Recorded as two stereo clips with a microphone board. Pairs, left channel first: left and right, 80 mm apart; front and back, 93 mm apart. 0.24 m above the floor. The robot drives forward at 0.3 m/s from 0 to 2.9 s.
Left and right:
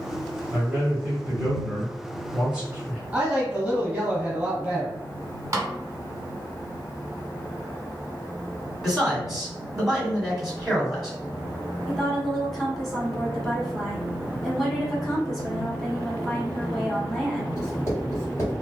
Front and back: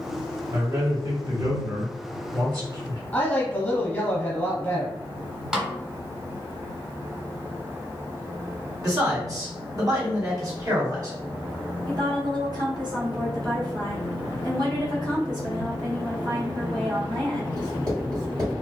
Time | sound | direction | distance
0.5 | a man speaking | 155° right | 1.4 m
3.1 | a woman speaking | 40° right | 1.0 m
5.5 | a snare drum | 100° right | 0.6 m
8.8 | a man speaking | straight behind | 1.8 m
11.9 | a woman speaking | 175° left | 1.8 m
17.6 | writing | 145° left | 1.7 m